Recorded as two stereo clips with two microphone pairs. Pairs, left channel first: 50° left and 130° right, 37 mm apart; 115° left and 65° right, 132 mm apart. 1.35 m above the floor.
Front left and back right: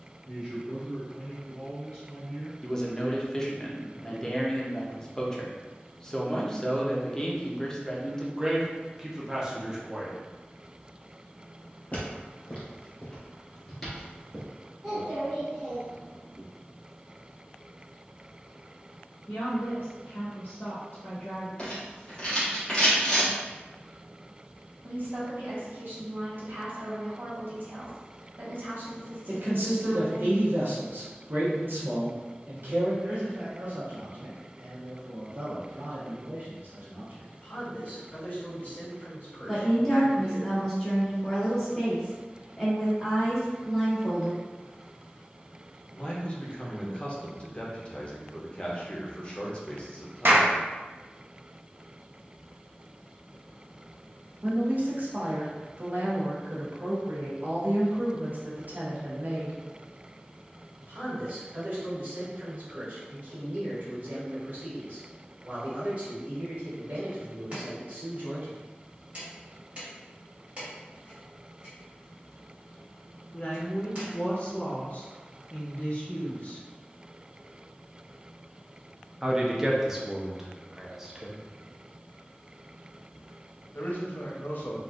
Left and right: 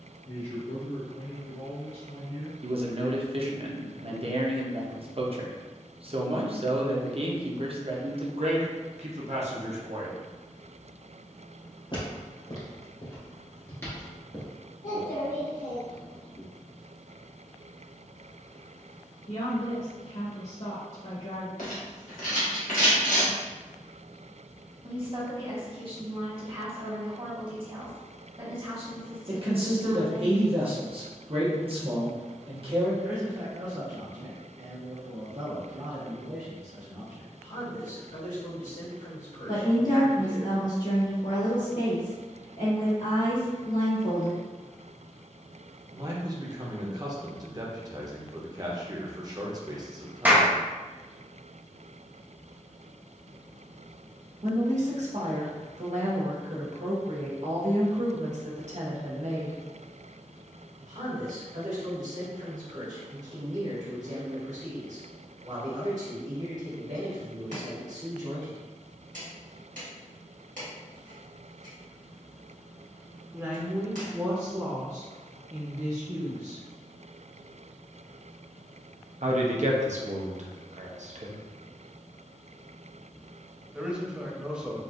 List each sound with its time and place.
0.2 s a man speaking: 155° left, 0.9 m; by 2.5 s 115° left, 2 m
2.6 s a man speaking: 25° right, 0.6 m
8.4 s a man speaking: 65° right, 0.8 m
11.9 s footsteps: 90° left, 1.8 m; by 14.5 s 175° left, 1.3 m
14.8 s a child speaking: 125° left, 1.4 m
19.3 s a woman speaking: 80° left, 1.0 m
21.6 s a rattle: 115° left, 1.3 m
24.8 s a woman speaking: 115° right, 1.4 m
29.3 s a man speaking: 110° right, 1.0 m
33.0 s a man speaking: 90° right, 1.3 m
37.3 s a man speaking: 100° left, 1.9 m
39.5 s a woman speaking: 125° left, 1.8 m
45.9 s a man speaking: 5° right, 0.7 m
50.2 s a clap: 145° right, 0.7 m
54.4 s a woman speaking: 95° right, 0.9 m
60.8 s a man speaking: 95° right, 1.7 m
67.5 s chopping: 75° right, 1.6 m
73.3 s a woman speaking: straight ahead, 0.7 m
79.2 s a man speaking: 50° right, 0.6 m
83.7 s a man speaking: 15° left, 0.7 m